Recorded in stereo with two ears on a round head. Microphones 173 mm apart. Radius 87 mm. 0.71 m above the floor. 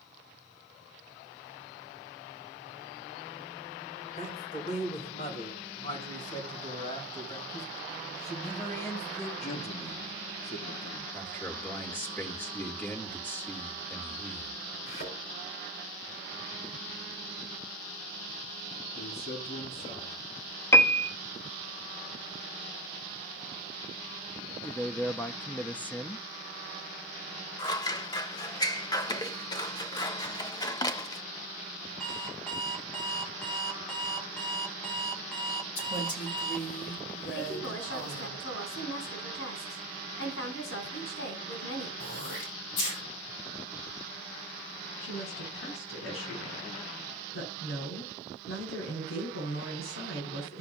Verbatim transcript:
That's the way with Mother, Marjorie said to Dora after breakfast. She never ends things. Gentlemen, said Nicky, after a blank space he again could see and hear. And he said to himself, "Do they thereby commit a sin?" Twenty-three red English understood Tolos and mastered her tasks, and found herself each day with many. She must have passed it as she ran, but no, neither in gable nor inside was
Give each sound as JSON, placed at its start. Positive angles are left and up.
{"t": 4.2, "sound": "a man speaking", "side_deg": 40, "distance_m": 5.5}
{"t": 9.4, "sound": "a man speaking", "side_deg": 35, "distance_m": 1.5}
{"t": 11.1, "sound": "a man speaking", "side_deg": 10, "distance_m": 2.5}
{"t": 14.9, "sound": "a thud", "side_deg": 75, "distance_m": 3.5}
{"t": 18.9, "sound": "a man speaking", "side_deg": 35, "distance_m": 5.0}
{"t": 20.7, "sound": "a piano", "side_deg": 15, "distance_m": 0.6}
{"t": 24.6, "sound": "a man speaking", "side_deg": 10, "distance_m": 0.5}
{"t": 27.6, "sound": "scissors", "side_deg": 20, "distance_m": 0.7}
{"t": 32.0, "sound": "an alarm clock", "side_deg": 0, "distance_m": 1.9}
{"t": 35.8, "sound": "a woman speaking", "side_deg": 50, "distance_m": 7.0}
{"t": 37.3, "sound": "a woman speaking", "side_deg": 80, "distance_m": 6.5}
{"t": 42.0, "sound": "throat clearing", "side_deg": 75, "distance_m": 4.0}
{"t": 45.0, "sound": "a woman speaking", "side_deg": 80, "distance_m": 5.5}